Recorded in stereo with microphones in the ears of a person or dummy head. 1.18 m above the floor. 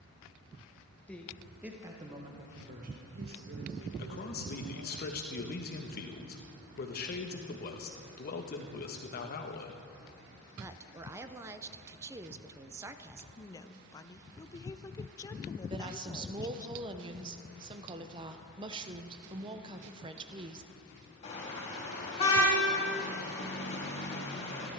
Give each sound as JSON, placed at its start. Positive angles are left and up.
{"t": 1.1, "sound": "a man speaking", "side_deg": 10, "distance_m": 1.3}
{"t": 4.0, "sound": "a man speaking", "side_deg": 45, "distance_m": 1.4}
{"t": 10.6, "sound": "a woman speaking", "side_deg": -15, "distance_m": 0.6}
{"t": 13.4, "sound": "a woman speaking", "side_deg": 15, "distance_m": 0.5}
{"t": 15.7, "sound": "a woman speaking", "side_deg": -25, "distance_m": 0.7}
{"t": 21.2, "sound": "a car horn", "side_deg": 30, "distance_m": 3.5}